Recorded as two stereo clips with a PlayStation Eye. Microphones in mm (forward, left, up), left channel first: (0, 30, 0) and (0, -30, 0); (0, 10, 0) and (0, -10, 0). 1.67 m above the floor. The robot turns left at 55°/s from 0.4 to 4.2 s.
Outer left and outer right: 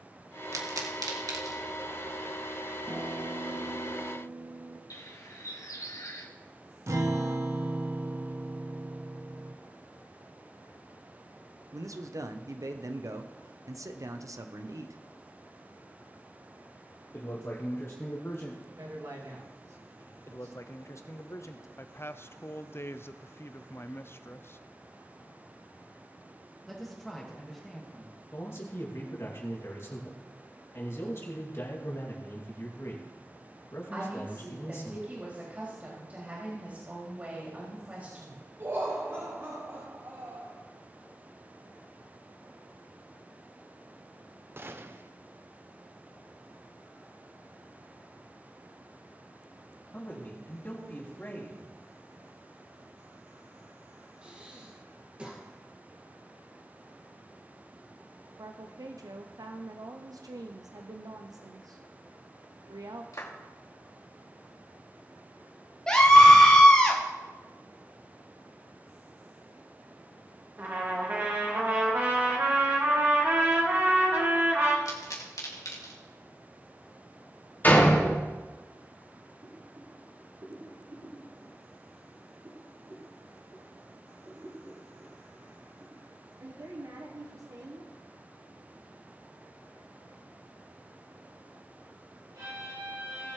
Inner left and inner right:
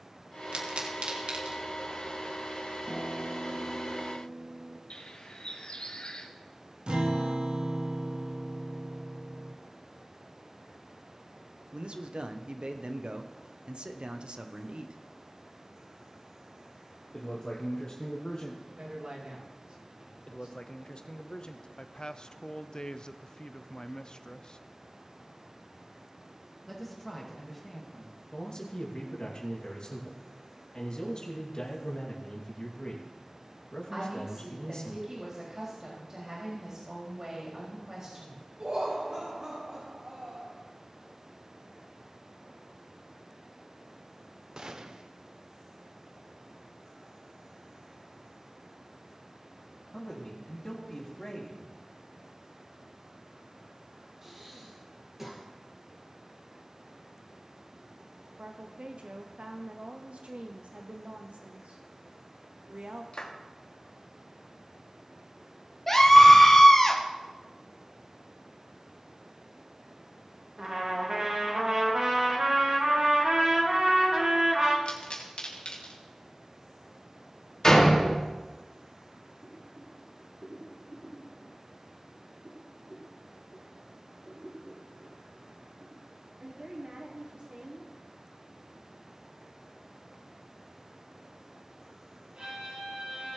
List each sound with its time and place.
0.5 s a pop: 60° right (ahead or behind), 1.7 m
2.9 s a guitar: 45° right, 5 m; by 4.8 s 120° right, 5 m
4.9 s a bird: 60° left (ahead or behind), 1.3 m
6.9 s a guitar: 55° right (ahead or behind), 1.1 m
11.7 s a man speaking: 65° right (ahead or behind), 0.8 m
17.1 s a man speaking: 40° left (ahead or behind), 1.1 m
18.6 s a man speaking: 70° right (ahead or behind), 2.5 m
20.3 s a man speaking: 55° left (ahead or behind), 0.9 m
21.8 s a man speaking: 40° left (ahead or behind), 0.5 m
26.7 s a man speaking: 5° left (ahead or behind), 1.8 m
28.3 s a man speaking: 45° left (ahead or behind), 2.5 m
33.9 s a woman speaking: 25° right (ahead or behind), 4 m
38.6 s laughter: 55° right (ahead or behind), 4 m
44.6 s a gunshot: 35° right (ahead or behind), 0.6 m
49.9 s a man speaking: 30° left (ahead or behind), 2.5 m
54.2 s breathing: 20° right (ahead or behind), 2.0 m
58.4 s a woman speaking: 85° right, 0.6 m
63.1 s a clap: 65° left (ahead or behind), 1.9 m
65.9 s a scream: 10° left (ahead or behind), 0.9 m
70.6 s a trumpet: 35° right (ahead or behind), 2 m
74.8 s a pop: 70° left (ahead or behind), 2.5 m
77.6 s a door slam: 30° left (ahead or behind), 2 m
79.4 s boiling: 60° right (ahead or behind), 4 m
86.4 s a woman speaking: 65° right (ahead or behind), 1.2 m
92.3 s a violin: 80° right, 5 m